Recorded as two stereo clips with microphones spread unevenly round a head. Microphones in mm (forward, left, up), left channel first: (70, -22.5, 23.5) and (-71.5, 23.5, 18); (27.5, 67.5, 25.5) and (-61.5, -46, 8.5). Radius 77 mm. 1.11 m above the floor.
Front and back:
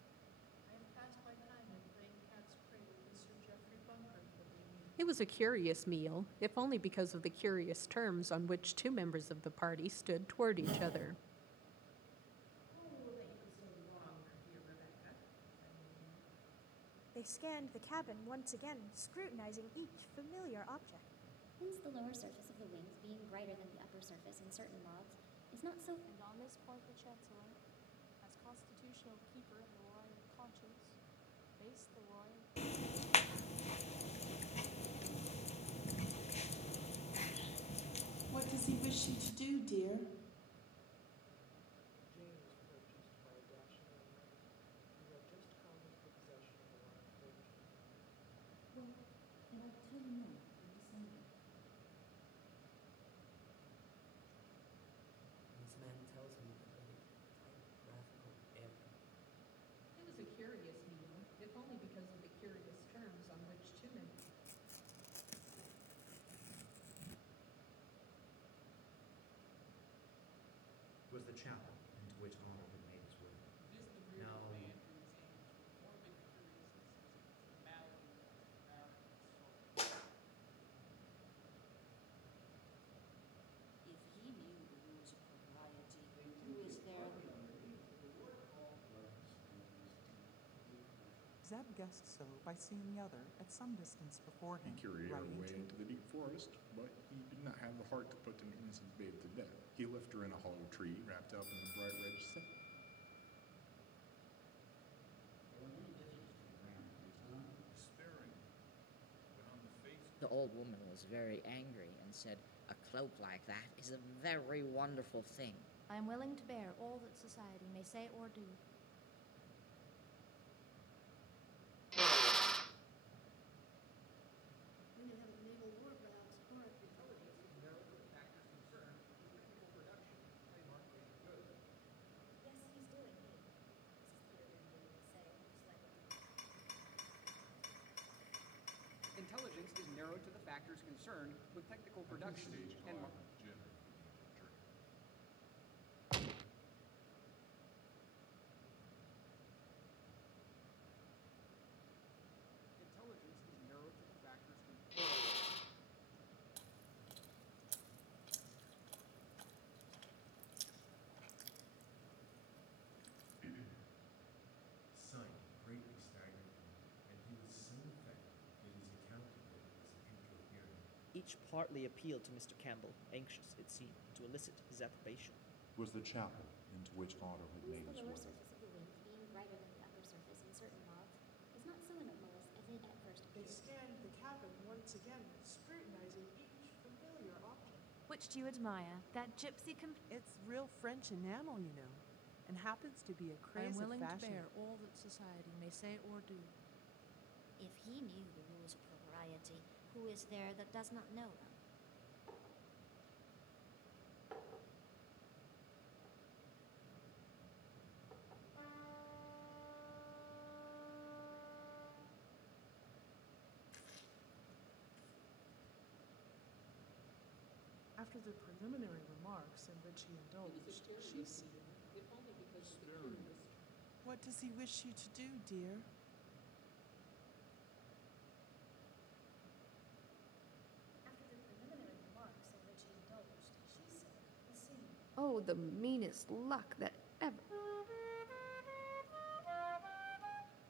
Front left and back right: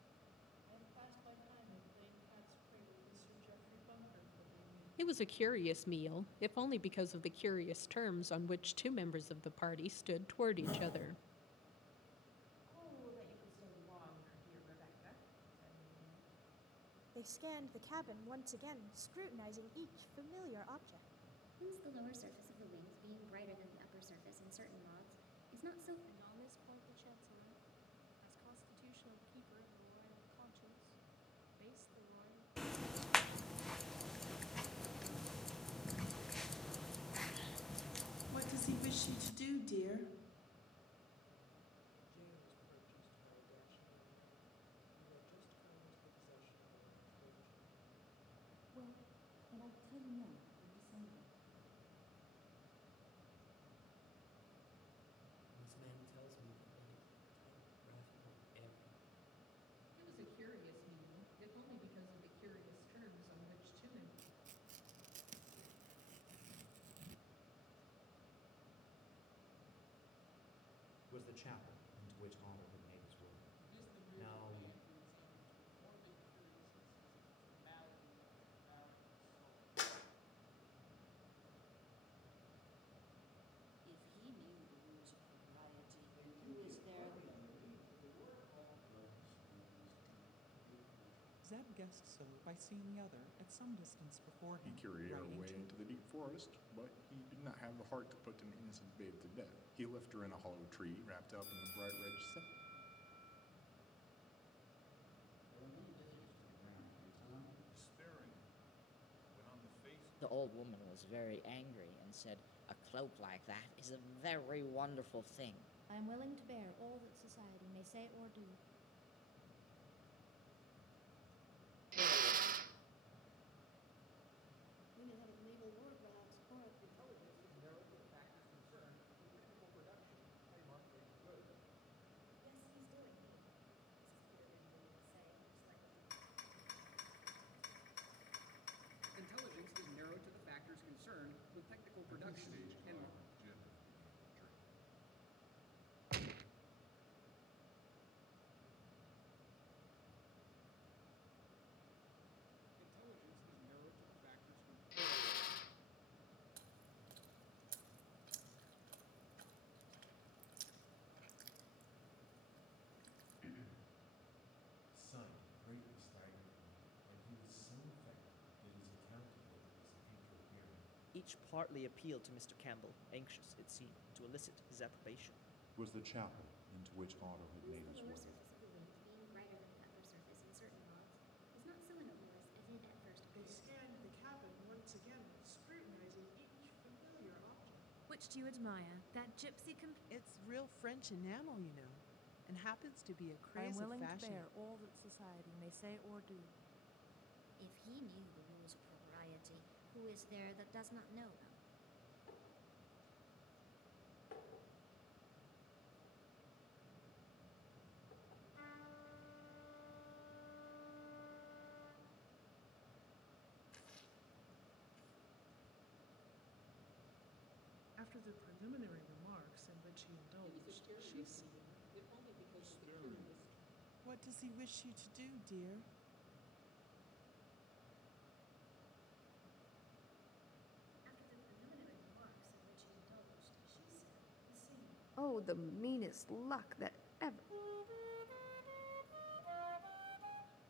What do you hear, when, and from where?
0.7 s a woman speaking: straight behind, 5.5 m; by 4.9 s 155° right, 4.5 m
5.0 s a woman speaking: 95° left, 0.5 m
10.6 s a whoosh: 125° left, 4 m
12.7 s a woman speaking: 35° right, 8 m
17.1 s a woman speaking: 85° right, 0.8 m
21.6 s a woman speaking: 140° right, 3 m
26.1 s a woman speaking: 130° right, 1.6 m
32.6 s ticking: 40° right, 0.9 m
38.3 s a woman speaking: 35° left, 3 m
42.1 s a woman speaking: 65° left, 4 m
48.7 s a woman speaking: 50° right, 2.5 m
55.5 s a man speaking: 85° left, 4.5 m
60.0 s a woman speaking: 105° right, 6 m
64.2 s tearing paper: 95° right, 0.9 m
71.1 s a man speaking: straight ahead, 3.5 m
73.7 s a woman speaking: 110° left, 6 m
79.8 s a clap: 35° left, 2.5 m
83.8 s a woman speaking: 75° right, 2.5 m
86.2 s a man speaking: 100° left, 9.5 m
88.7 s a man speaking: 45° left, 9 m
91.4 s a woman speaking: 90° right, 1.2 m
94.6 s a man speaking: 145° left, 2 m
101.4 s a bell: 45° left, 9.5 m
105.5 s a man speaking: 110° left, 8 m
107.7 s a man speaking: 140° left, 4 m
110.2 s a man speaking: 5° left, 0.6 m
115.9 s a woman speaking: 110° right, 0.9 m
121.9 s a drill: 105° right, 1.0 m
125.0 s a woman speaking: straight ahead, 2 m
126.8 s a man speaking: 155° left, 5.5 m
132.4 s a woman speaking: 155° right, 5 m
136.1 s a rattle: 30° left, 3 m
139.2 s a man speaking: 115° right, 2.5 m
142.1 s a man speaking: 105° right, 7 m
146.1 s a gunshot: 140° right, 0.7 m
152.8 s a man speaking: 90° right, 1.8 m
154.9 s a drill: 30° left, 1.1 m
156.6 s chewing: 150° right, 1.8 m
163.4 s throat clearing: 135° left, 7 m
164.9 s a man speaking: 5° right, 7 m
171.1 s a man speaking: 15° left, 0.7 m
175.8 s a man speaking: 75° right, 1.7 m
177.6 s a woman speaking: 135° right, 3.5 m
183.3 s a woman speaking: 125° right, 5.5 m
188.1 s a woman speaking: 115° right, 0.9 m
190.1 s a woman speaking: 85° left, 0.5 m
193.6 s a woman speaking: 160° left, 0.7 m
197.6 s a woman speaking: 150° right, 1.2 m
202.3 s a clink: 80° left, 2.5 m
208.5 s a trumpet: 45° left, 7 m
213.7 s a splash: 30° right, 2.5 m
218.0 s a woman speaking: 130° right, 1.5 m
220.4 s a woman speaking: 75° right, 3.5 m
222.6 s a man speaking: 80° right, 1.8 m
224.1 s a woman speaking: 160° right, 0.7 m
231.1 s a woman speaking: 125° right, 6 m
235.2 s a woman speaking: 120° left, 0.6 m
237.5 s a flute: 115° right, 0.7 m